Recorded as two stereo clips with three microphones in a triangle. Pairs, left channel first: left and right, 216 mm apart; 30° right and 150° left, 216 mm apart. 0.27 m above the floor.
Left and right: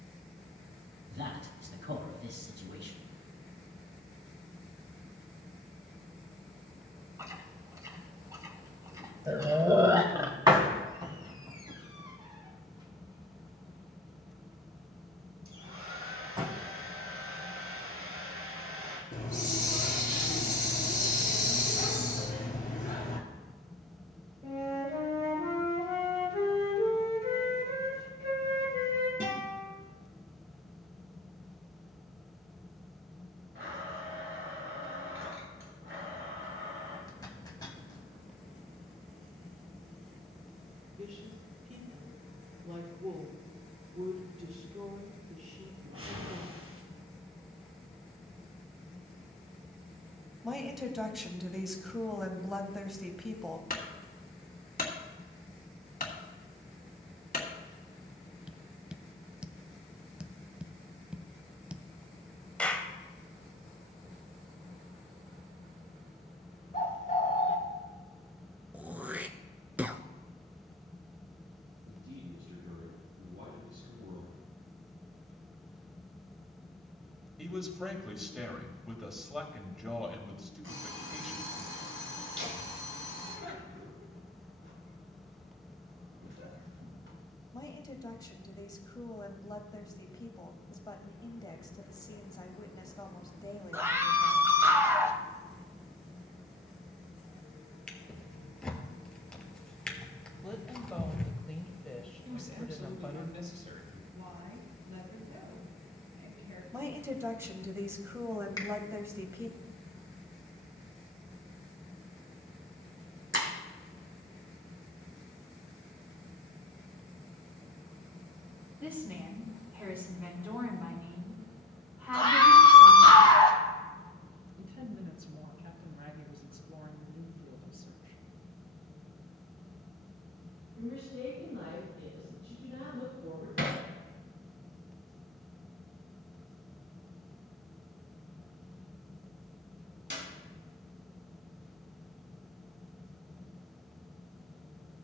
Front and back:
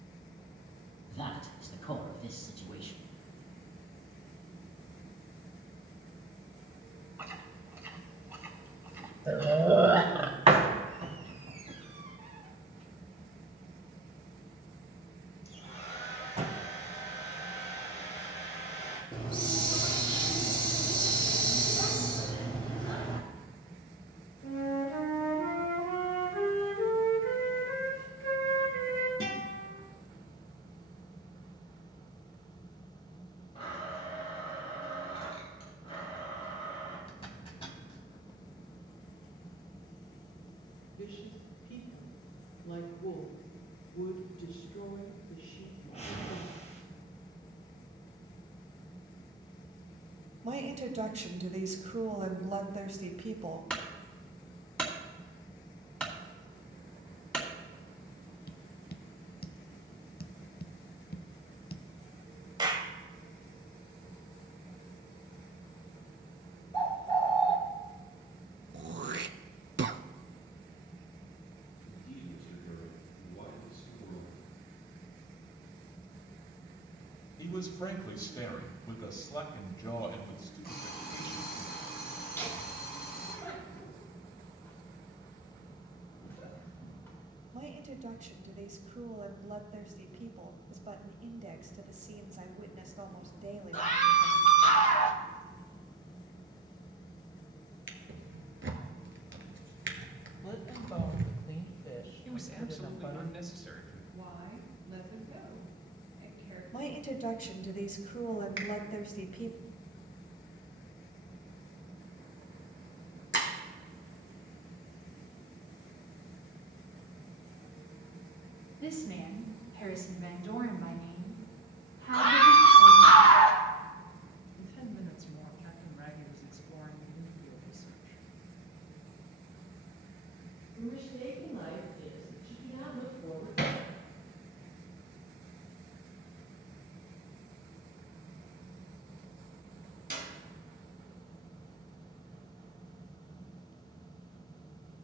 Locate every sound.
1.1 s a man speaking: 85° right, 2 m
7.2 s chewing: 145° right, 1.0 m
10.5 s a door slam: 155° right, 1.4 m
15.4 s a hair dryer: 90° right, 2.5 m
19.1 s a hiss: 40° left, 2 m
24.4 s a flute: 30° right, 3.5 m
29.2 s a guitar: 35° right, 3.5 m
33.5 s a blender: 90° right, 4.5 m
37.1 s a zipper: 25° left, 1.8 m
41.0 s a woman speaking: 35° right, 5 m
45.8 s a whoosh: 90° right, 2.0 m
50.4 s a woman speaking: straight behind, 1.2 m
53.7 s a clunk: 55° left, 2 m
58.5 s tapping: 5° right, 0.5 m
62.6 s a clap: 160° left, 1.0 m
66.7 s a bird: 35° left, 1.2 m
68.7 s throat clearing: 170° right, 0.5 m
71.8 s a man speaking: 70° right, 2.5 m
77.4 s a man speaking: 5° right, 1.6 m
80.6 s an alarm clock: 75° right, 2.5 m
82.4 s laughter: 110° right, 4.5 m
87.5 s a woman speaking: 145° left, 1.1 m
93.7 s a scream: 20° right, 1.1 m
97.9 s a drawer: 175° left, 1.5 m
100.4 s a woman speaking: 10° left, 1.0 m
102.2 s a man speaking: 120° right, 1.7 m
104.1 s a woman speaking: 140° right, 3.5 m
106.7 s a woman speaking: 20° right, 1.3 m
108.6 s a finger snap: 160° left, 1.9 m
113.3 s breaking glass: 65° right, 2.0 m
118.8 s a woman speaking: 10° right, 3.5 m
122.1 s a scream: 25° left, 2.5 m
124.6 s a woman speaking: 45° right, 2.5 m
130.8 s a woman speaking: 90° right, 4 m
133.6 s hammering: 70° right, 1.0 m
140.1 s a clap: 60° right, 2.5 m